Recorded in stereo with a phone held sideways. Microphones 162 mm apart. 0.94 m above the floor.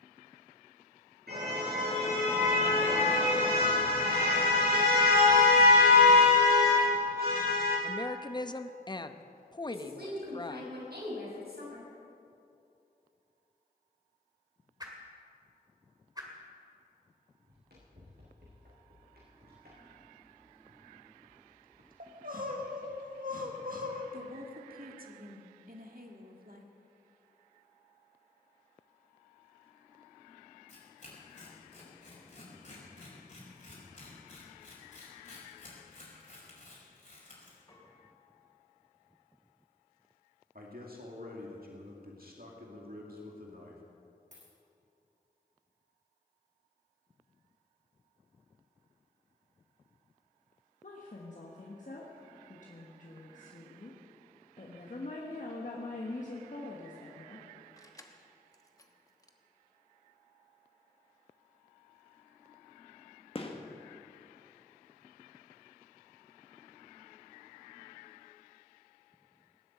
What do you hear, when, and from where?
1.3 s a car horn: 80° right, 7.5 m; by 7.7 s 75° right (ahead or behind), 12 m
7.8 s a woman speaking: 25° left (ahead or behind), 0.7 m
9.7 s a woman speaking: 85° right, 6.5 m
14.8 s a whoosh: 25° right (ahead or behind), 2 m
17.5 s running footsteps: 75° right (ahead or behind), 6 m; by 23.0 s 55° right (ahead or behind), 2.5 m
22.0 s crying: 60° right (ahead or behind), 1.7 m
24.1 s a woman speaking: 65° right (ahead or behind), 1.9 m
30.7 s tearing paper: 50° left (ahead or behind), 5 m
37.7 s a piano: 30° left (ahead or behind), 4 m
40.5 s a man speaking: 65° right (ahead or behind), 2.5 m
44.3 s a dropped coin: 45° right (ahead or behind), 3.5 m
50.8 s a woman speaking: 50° left (ahead or behind), 1.5 m
57.8 s keys jangling: 20° left (ahead or behind), 1.1 m
63.4 s a gunshot: 35° left (ahead or behind), 1.5 m